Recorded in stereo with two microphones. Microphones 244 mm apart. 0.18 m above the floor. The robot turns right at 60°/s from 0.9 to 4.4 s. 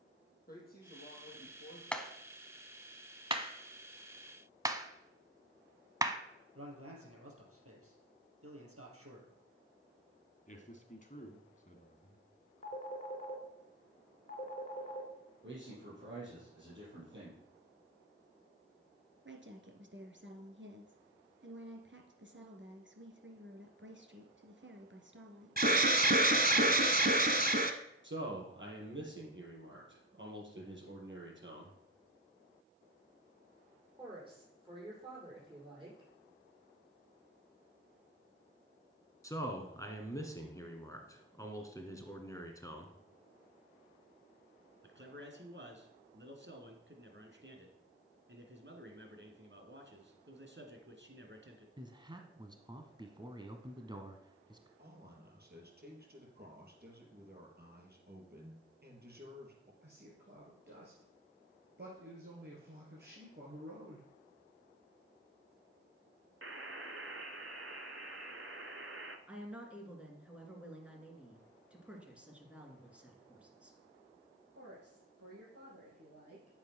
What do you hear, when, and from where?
0.5 s a woman speaking: 40° left, 5 m; by 1.8 s 95° left, 5 m
1.9 s a clap: 5° left (ahead or behind), 1.0 m; by 6.2 s 15° right (ahead or behind), 1.0 m
6.5 s a man speaking: 70° right (ahead or behind), 4.5 m
10.5 s a man speaking: 30° left (ahead or behind), 1.8 m
12.6 s a phone ringing: 30° left (ahead or behind), 1.8 m
15.4 s a man speaking: 50° right (ahead or behind), 5 m
19.2 s a woman speaking: 50° right (ahead or behind), 2.5 m
25.6 s an alarm: 40° right (ahead or behind), 1.2 m
28.0 s a man speaking: 50° right (ahead or behind), 4.5 m
34.0 s a woman speaking: 20° right (ahead or behind), 8 m
39.2 s a man speaking: 15° left (ahead or behind), 1.8 m
44.8 s a man speaking: 50° right (ahead or behind), 2.5 m
51.8 s a man speaking: 20° right (ahead or behind), 1.2 m
54.8 s a man speaking: 40° right (ahead or behind), 4 m
59.8 s a man speaking: 45° right (ahead or behind), 3.5 m
66.4 s a buzzer: 65° right (ahead or behind), 1.0 m
69.3 s a woman speaking: 5° right (ahead or behind), 2.5 m
74.5 s a woman speaking: 75° right (ahead or behind), 5.5 m